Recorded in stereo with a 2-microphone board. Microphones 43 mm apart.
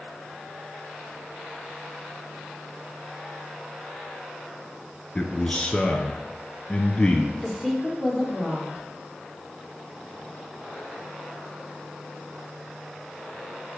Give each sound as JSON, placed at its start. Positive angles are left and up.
{"t": 5.2, "sound": "a man speaking", "side_deg": 25, "distance_m": 1.3}
{"t": 7.4, "sound": "a woman speaking", "side_deg": 10, "distance_m": 4.0}